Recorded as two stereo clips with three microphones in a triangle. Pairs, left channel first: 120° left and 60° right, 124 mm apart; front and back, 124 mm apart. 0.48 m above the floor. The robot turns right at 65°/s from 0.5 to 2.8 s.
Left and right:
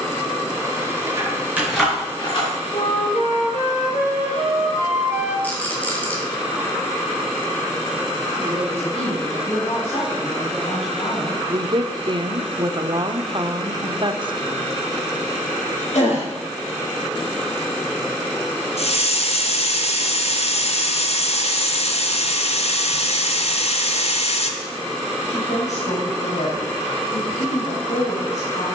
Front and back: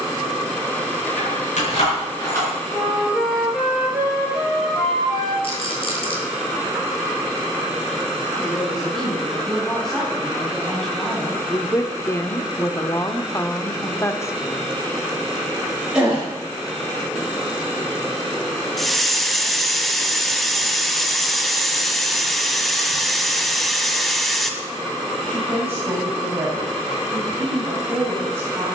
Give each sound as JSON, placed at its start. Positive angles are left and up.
{"t": 1.2, "sound": "keys jangling", "azimuth_deg": -5, "distance_m": 5.5}
{"t": 2.7, "sound": "a flute", "azimuth_deg": 95, "distance_m": 7.5}
{"t": 5.4, "sound": "a rattle", "azimuth_deg": 45, "distance_m": 3.5}
{"t": 8.3, "sound": "a woman speaking", "azimuth_deg": 90, "distance_m": 5.0}
{"t": 11.5, "sound": "a woman speaking", "azimuth_deg": -55, "distance_m": 0.9}
{"t": 15.9, "sound": "a gasp", "azimuth_deg": 100, "distance_m": 7.0}
{"t": 18.8, "sound": "a hiss", "azimuth_deg": 90, "distance_m": 1.4}
{"t": 25.3, "sound": "a woman speaking", "azimuth_deg": 110, "distance_m": 3.0}